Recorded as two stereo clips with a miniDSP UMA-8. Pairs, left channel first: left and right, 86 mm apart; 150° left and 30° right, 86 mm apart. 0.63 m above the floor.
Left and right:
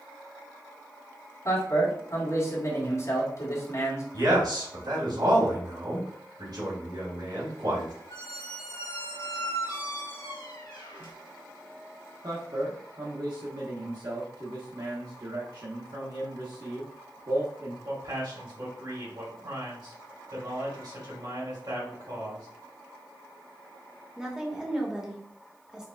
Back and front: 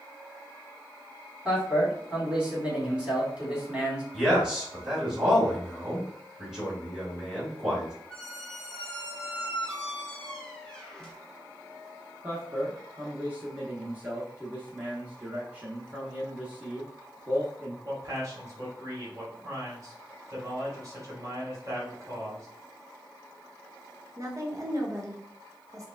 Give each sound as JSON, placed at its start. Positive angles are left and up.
{"t": 1.4, "sound": "a man speaking", "azimuth_deg": 50, "distance_m": 2.0}
{"t": 4.1, "sound": "a man speaking", "azimuth_deg": -110, "distance_m": 2.5}
{"t": 8.1, "sound": "a squeak", "azimuth_deg": 65, "distance_m": 1.8}
{"t": 12.2, "sound": "a man speaking", "azimuth_deg": -100, "distance_m": 0.9}
{"t": 17.9, "sound": "a man speaking", "azimuth_deg": -75, "distance_m": 2.0}
{"t": 24.2, "sound": "a woman speaking", "azimuth_deg": -10, "distance_m": 1.1}